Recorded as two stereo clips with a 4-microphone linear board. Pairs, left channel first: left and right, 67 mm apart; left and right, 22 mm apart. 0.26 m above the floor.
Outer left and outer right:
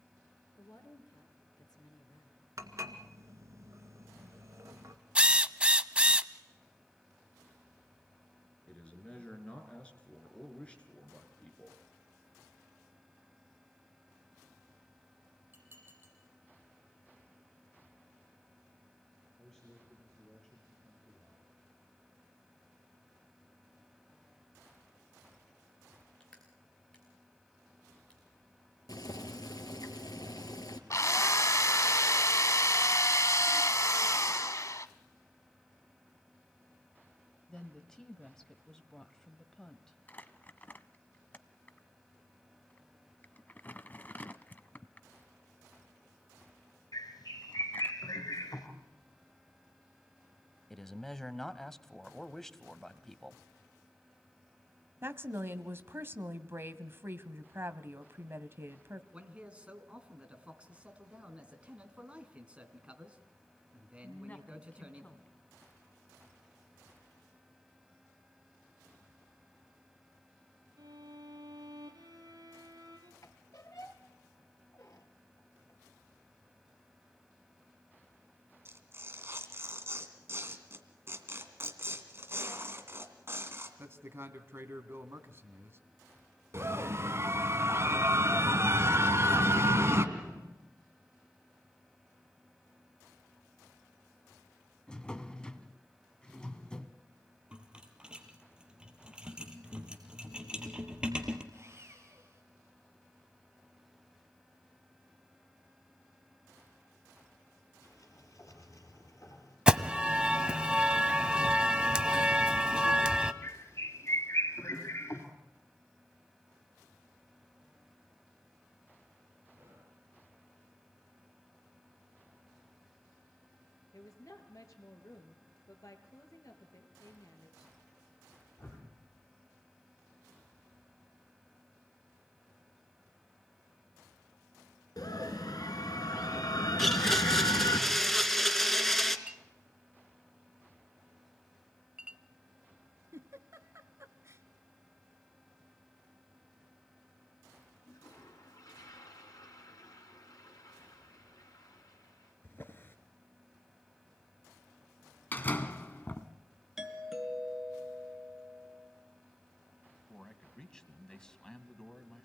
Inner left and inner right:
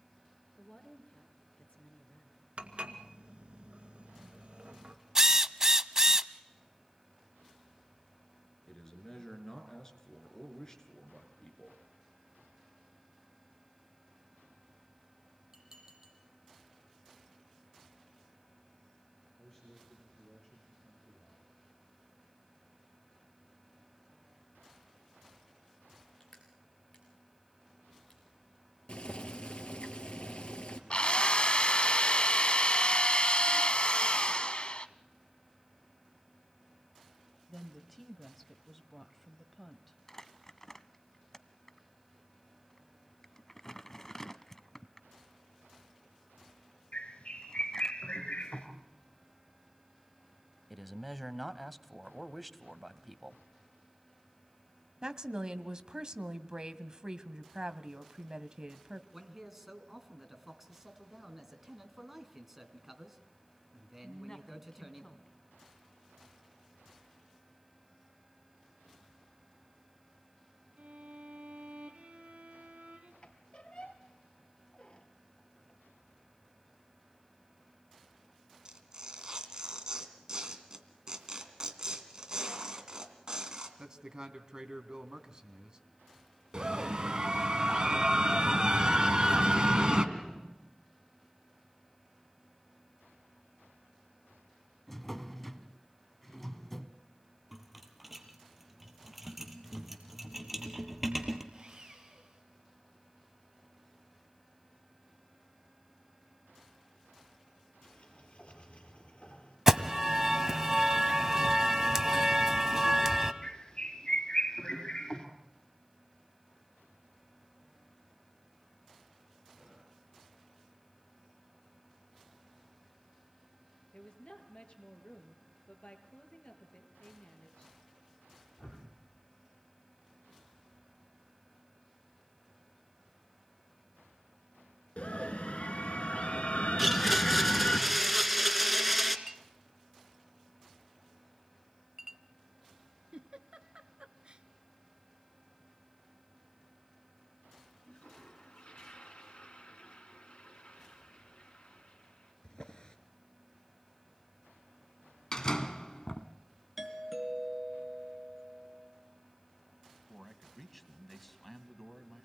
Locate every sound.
0.6 s a woman speaking: 75° left (ahead or behind), 3.5 m
2.6 s dishes clattering: 55° right (ahead or behind), 1.9 m
5.2 s a drill: 15° right (ahead or behind), 0.6 m
8.7 s a man speaking: 15° left (ahead or behind), 4 m
15.5 s dishes clattering: 35° right (ahead or behind), 6.5 m
19.4 s a man speaking: 5° left (ahead or behind), 6 m
26.2 s crushing: 15° left (ahead or behind), 5 m
28.9 s boiling: 70° left (ahead or behind), 3 m
30.9 s a drill: 55° left (ahead or behind), 0.9 m
37.5 s a woman speaking: 10° left (ahead or behind), 1.0 m
40.1 s crumpling: 25° left (ahead or behind), 1.0 m
46.9 s a bird: 70° left (ahead or behind), 4 m
50.7 s a man speaking: 5° left (ahead or behind), 1.2 m
55.0 s a woman speaking: 35° right (ahead or behind), 1.4 m
59.1 s a man speaking: 15° right (ahead or behind), 3 m
64.0 s a woman speaking: 25° left (ahead or behind), 2 m
70.8 s a violin: 80° right, 3.5 m
73.2 s a squeak: 55° left (ahead or behind), 3 m
78.7 s tearing paper: 40° right (ahead or behind), 2.5 m
83.8 s a man speaking: 40° right (ahead or behind), 2.5 m
86.5 s a scream: 40° right (ahead or behind), 2.5 m
94.9 s a drawer: 15° left (ahead or behind), 1.3 m
97.5 s a rattle: 15° right (ahead or behind), 3 m
101.5 s sawing: 40° right (ahead or behind), 5.5 m
107.8 s a sliding door: 50° left (ahead or behind), 5.5 m
109.7 s an alarm: 15° right (ahead or behind), 1.1 m
113.4 s a bird: 45° left (ahead or behind), 3.5 m
119.5 s breathing: 35° right (ahead or behind), 6.5 m
123.9 s a woman speaking: 55° left (ahead or behind), 4.5 m
128.6 s a whoosh: 35° left (ahead or behind), 10 m
135.0 s a scream: 70° left (ahead or behind), 3.5 m
136.8 s a blender: 5° left (ahead or behind), 1.7 m
139.3 s a clink: 15° right (ahead or behind), 0.6 m
143.1 s a giggle: 45° right (ahead or behind), 1.3 m
147.9 s a toilet flushing: 65° left (ahead or behind), 3.5 m
152.4 s a drawer: 35° left (ahead or behind), 1.8 m
155.3 s a door slam: 30° left (ahead or behind), 1.5 m
156.8 s a doorbell: 5° right (ahead or behind), 4 m
160.1 s a man speaking: 10° left (ahead or behind), 2 m